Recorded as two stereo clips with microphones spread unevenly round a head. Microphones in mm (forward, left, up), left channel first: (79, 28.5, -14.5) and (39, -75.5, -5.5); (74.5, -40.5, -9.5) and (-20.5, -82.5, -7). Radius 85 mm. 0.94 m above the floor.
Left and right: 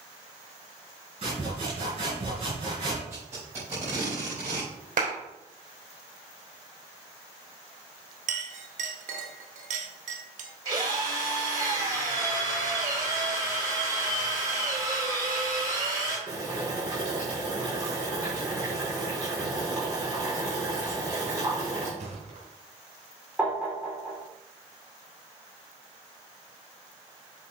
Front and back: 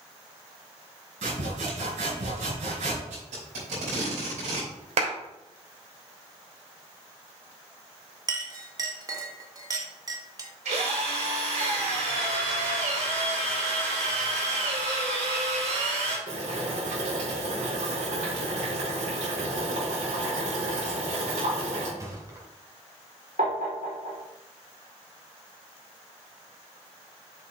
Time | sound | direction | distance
1.2 | sawing | 165° right | 4.5 m
3.1 | tape being pulled | 175° left | 4.5 m
5.0 | a clap | 155° right | 3 m
8.3 | a clink | 100° right | 1.4 m
10.7 | a drill | straight behind | 5 m
16.3 | boiling | straight behind | 4.5 m
22.0 | a thud | 100° right | 2.5 m
23.4 | tapping | 165° left | 2.5 m